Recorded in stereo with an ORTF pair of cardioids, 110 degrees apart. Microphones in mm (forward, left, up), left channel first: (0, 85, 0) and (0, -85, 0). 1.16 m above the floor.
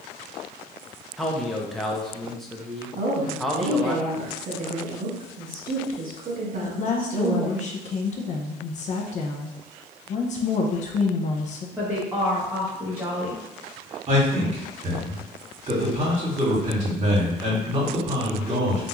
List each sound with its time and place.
1.2 s a man speaking: straight ahead, 0.7 m
3.0 s a woman speaking: 55° right, 1.4 m
6.6 s a woman speaking: 45° left, 0.6 m
11.8 s a woman speaking: 5° right, 1.1 m
14.1 s a man speaking: 40° right, 1.9 m